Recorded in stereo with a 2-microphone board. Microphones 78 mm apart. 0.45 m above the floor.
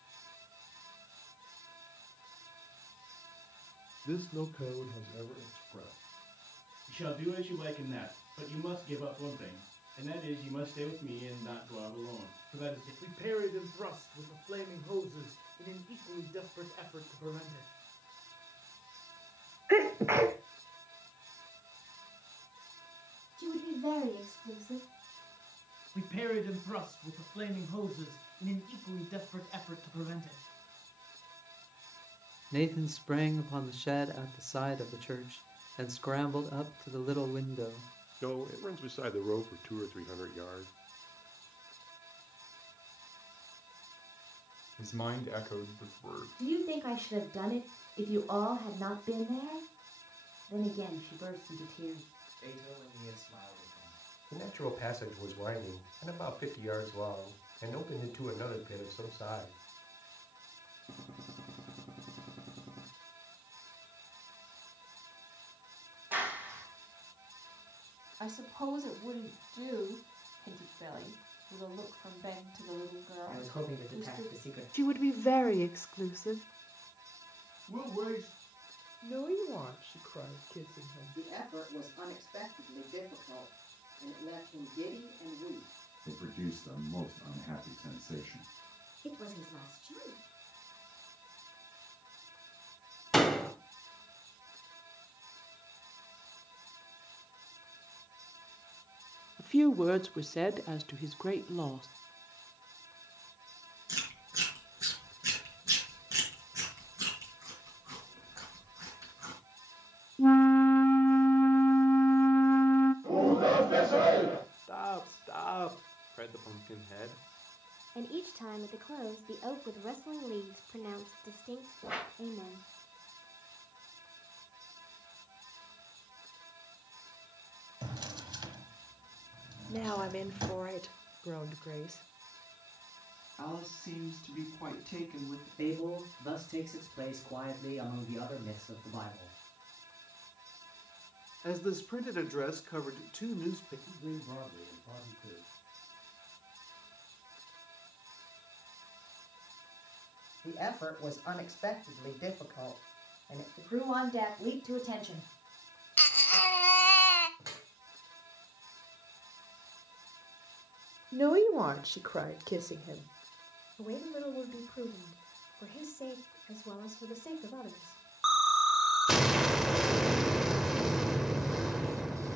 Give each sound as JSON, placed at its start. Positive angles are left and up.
{"t": 4.0, "sound": "a man speaking", "side_deg": 15, "distance_m": 1.0}
{"t": 6.9, "sound": "a man speaking", "side_deg": -15, "distance_m": 4.0}
{"t": 13.0, "sound": "a man speaking", "side_deg": -40, "distance_m": 1.8}
{"t": 19.7, "sound": "a sneeze", "side_deg": -35, "distance_m": 0.8}
{"t": 23.4, "sound": "a woman speaking", "side_deg": -65, "distance_m": 4.5}
{"t": 25.9, "sound": "a man speaking", "side_deg": 10, "distance_m": 4.0}
{"t": 32.5, "sound": "a man speaking", "side_deg": -5, "distance_m": 1.2}
{"t": 38.2, "sound": "a man speaking", "side_deg": 5, "distance_m": 0.7}
{"t": 44.8, "sound": "a man speaking", "side_deg": 45, "distance_m": 2.5}
{"t": 46.4, "sound": "a woman speaking", "side_deg": -40, "distance_m": 1.8}
{"t": 52.4, "sound": "a man speaking", "side_deg": -65, "distance_m": 7.5}
{"t": 54.3, "sound": "a man speaking", "side_deg": 45, "distance_m": 2.5}
{"t": 60.9, "sound": "a gunshot", "side_deg": -70, "distance_m": 7.0}
{"t": 66.1, "sound": "a clap", "side_deg": -25, "distance_m": 3.0}
{"t": 68.2, "sound": "a woman speaking", "side_deg": -65, "distance_m": 2.5}
{"t": 73.3, "sound": "a man speaking", "side_deg": -40, "distance_m": 4.5}
{"t": 74.7, "sound": "a woman speaking", "side_deg": 30, "distance_m": 1.0}
{"t": 77.7, "sound": "a man speaking", "side_deg": -45, "distance_m": 3.0}
{"t": 79.0, "sound": "a woman speaking", "side_deg": 10, "distance_m": 1.4}
{"t": 81.2, "sound": "a woman speaking", "side_deg": -65, "distance_m": 7.5}
{"t": 86.0, "sound": "a man speaking", "side_deg": -30, "distance_m": 5.5}
{"t": 89.0, "sound": "a woman speaking", "side_deg": -10, "distance_m": 5.0}
{"t": 93.1, "sound": "a door slam", "side_deg": 5, "distance_m": 1.6}
{"t": 99.4, "sound": "a woman speaking", "side_deg": 5, "distance_m": 0.8}
{"t": 103.9, "sound": "chewing", "side_deg": -45, "distance_m": 5.5}
{"t": 110.2, "sound": "a flute", "side_deg": 25, "distance_m": 0.7}
{"t": 113.0, "sound": "a shout", "side_deg": -65, "distance_m": 7.0}
{"t": 114.7, "sound": "a man speaking", "side_deg": 25, "distance_m": 1.5}
{"t": 118.0, "sound": "a woman speaking", "side_deg": -25, "distance_m": 1.2}
{"t": 121.8, "sound": "a whoosh", "side_deg": -15, "distance_m": 2.0}
{"t": 127.8, "sound": "a drawer", "side_deg": -70, "distance_m": 1.4}
{"t": 129.7, "sound": "a woman speaking", "side_deg": 10, "distance_m": 1.1}
{"t": 133.4, "sound": "a woman speaking", "side_deg": 15, "distance_m": 4.5}
{"t": 135.6, "sound": "a man speaking", "side_deg": -40, "distance_m": 5.5}
{"t": 141.4, "sound": "a man speaking", "side_deg": 15, "distance_m": 1.3}
{"t": 143.9, "sound": "a man speaking", "side_deg": -35, "distance_m": 3.5}
{"t": 150.4, "sound": "a woman speaking", "side_deg": 40, "distance_m": 3.0}
{"t": 153.6, "sound": "a woman speaking", "side_deg": -70, "distance_m": 3.5}
{"t": 156.0, "sound": "a baby crying", "side_deg": 25, "distance_m": 0.7}
{"t": 157.4, "sound": "dripping", "side_deg": -45, "distance_m": 2.5}
{"t": 161.1, "sound": "a woman speaking", "side_deg": -50, "distance_m": 1.2}
{"t": 163.8, "sound": "a woman speaking", "side_deg": 35, "distance_m": 1.9}
{"t": 168.2, "sound": "an explosion", "side_deg": -5, "distance_m": 1.2}